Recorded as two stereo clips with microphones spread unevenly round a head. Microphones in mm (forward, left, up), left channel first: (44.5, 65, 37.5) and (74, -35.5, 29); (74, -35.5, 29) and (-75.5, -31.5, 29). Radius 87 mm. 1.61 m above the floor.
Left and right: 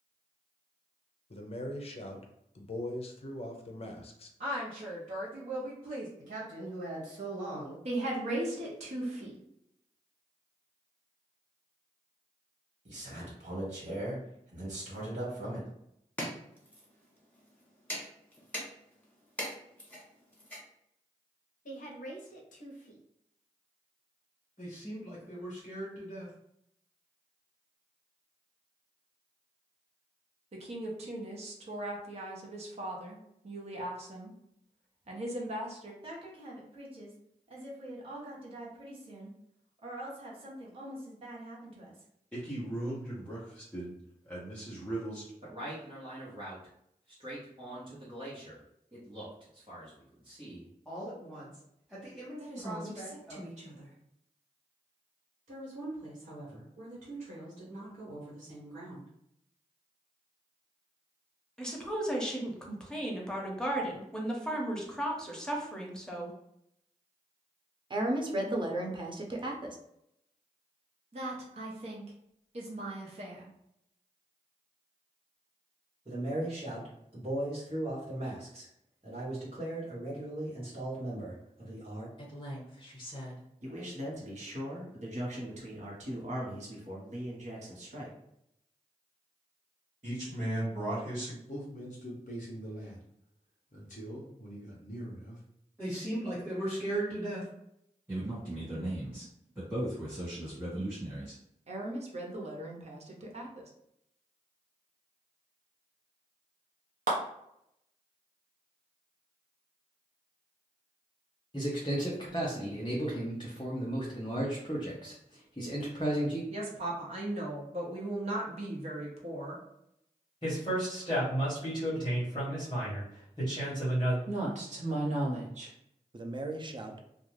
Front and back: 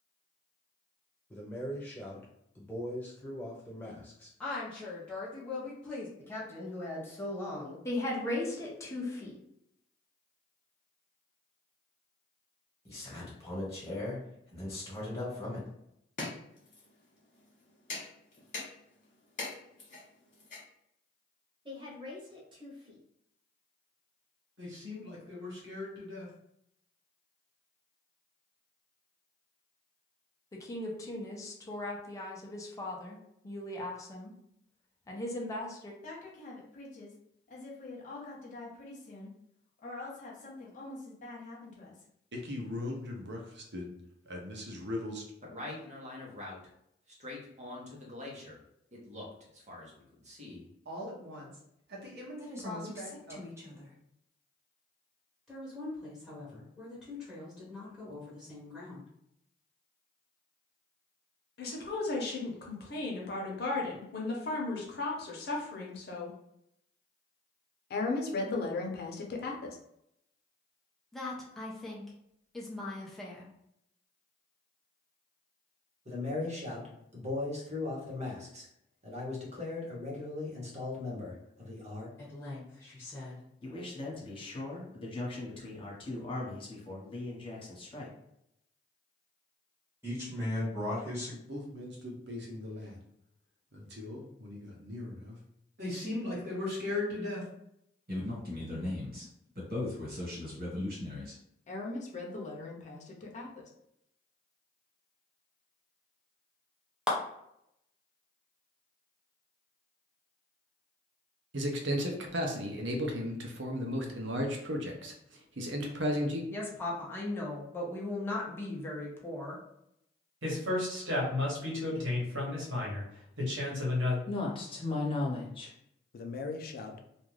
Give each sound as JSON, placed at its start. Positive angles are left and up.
{"t": 1.3, "sound": "a man speaking", "azimuth_deg": 80, "distance_m": 0.5}
{"t": 4.4, "sound": "a woman speaking", "azimuth_deg": -85, "distance_m": 0.7}
{"t": 6.2, "sound": "a man speaking", "azimuth_deg": -80, "distance_m": 1.4}
{"t": 7.8, "sound": "a woman speaking", "azimuth_deg": -70, "distance_m": 0.8}
{"t": 12.8, "sound": "a man speaking", "azimuth_deg": -70, "distance_m": 1.4}
{"t": 16.2, "sound": "chopping", "azimuth_deg": 35, "distance_m": 1.0}
{"t": 21.6, "sound": "a woman speaking", "azimuth_deg": 115, "distance_m": 0.7}
{"t": 24.6, "sound": "a man speaking", "azimuth_deg": 150, "distance_m": 1.1}
{"t": 30.5, "sound": "a woman speaking", "azimuth_deg": -65, "distance_m": 0.6}
{"t": 36.0, "sound": "a woman speaking", "azimuth_deg": -40, "distance_m": 1.1}
{"t": 42.3, "sound": "a man speaking", "azimuth_deg": -170, "distance_m": 0.7}
{"t": 45.4, "sound": "a man speaking", "azimuth_deg": -140, "distance_m": 0.9}
{"t": 50.9, "sound": "a woman speaking", "azimuth_deg": -165, "distance_m": 0.9}
{"t": 52.4, "sound": "a woman speaking", "azimuth_deg": -105, "distance_m": 1.3}
{"t": 55.5, "sound": "a woman speaking", "azimuth_deg": -90, "distance_m": 1.2}
{"t": 61.6, "sound": "a woman speaking", "azimuth_deg": 25, "distance_m": 0.8}
{"t": 67.9, "sound": "a woman speaking", "azimuth_deg": -25, "distance_m": 0.7}
{"t": 71.1, "sound": "a woman speaking", "azimuth_deg": -90, "distance_m": 0.6}
{"t": 76.0, "sound": "a man speaking", "azimuth_deg": -135, "distance_m": 1.1}
{"t": 82.2, "sound": "a woman speaking", "azimuth_deg": 75, "distance_m": 0.6}
{"t": 83.6, "sound": "a man speaking", "azimuth_deg": -60, "distance_m": 1.2}
{"t": 90.0, "sound": "a man speaking", "azimuth_deg": -105, "distance_m": 1.2}
{"t": 91.5, "sound": "a man speaking", "azimuth_deg": 145, "distance_m": 0.7}
{"t": 95.8, "sound": "a man speaking", "azimuth_deg": -160, "distance_m": 1.3}
{"t": 98.1, "sound": "a man speaking", "azimuth_deg": -155, "distance_m": 1.6}
{"t": 101.7, "sound": "a woman speaking", "azimuth_deg": -45, "distance_m": 0.8}
{"t": 107.1, "sound": "a clap", "azimuth_deg": -95, "distance_m": 0.7}
{"t": 111.5, "sound": "a man speaking", "azimuth_deg": 170, "distance_m": 0.5}
{"t": 116.5, "sound": "a woman speaking", "azimuth_deg": -75, "distance_m": 0.7}
{"t": 120.4, "sound": "a man speaking", "azimuth_deg": 170, "distance_m": 1.1}
{"t": 124.3, "sound": "a woman speaking", "azimuth_deg": -60, "distance_m": 1.0}
{"t": 126.1, "sound": "a man speaking", "azimuth_deg": -25, "distance_m": 0.5}